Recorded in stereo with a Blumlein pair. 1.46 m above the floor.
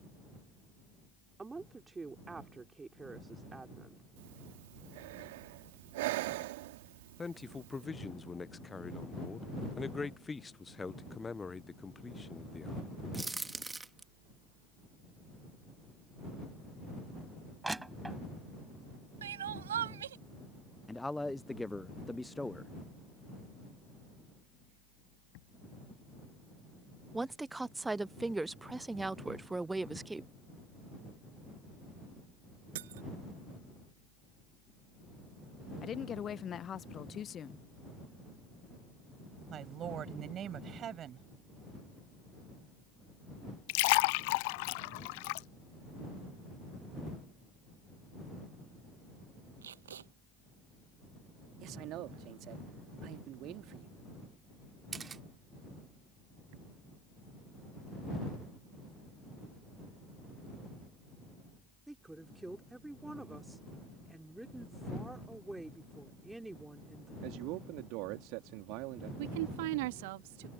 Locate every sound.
1.4 s a woman speaking: 10° right
4.2 s breathing: 50° right
7.2 s a man speaking: 10° left
13.1 s a crack: 10° right
17.6 s crushing: 5° right
19.2 s crying: 65° right
20.9 s a man speaking: 5° left
27.1 s a woman speaking: 10° right
32.8 s breaking glass: 55° right
35.8 s a woman speaking: 25° left
39.5 s a woman speaking: 30° right
43.7 s a splash: 45° left
49.6 s tape being pulled: 65° right
51.6 s a man speaking: 35° right
54.9 s a camera shutter: 15° right
61.9 s a woman speaking: 5° right
67.2 s a man speaking: 40° right
69.2 s a woman speaking: 50° right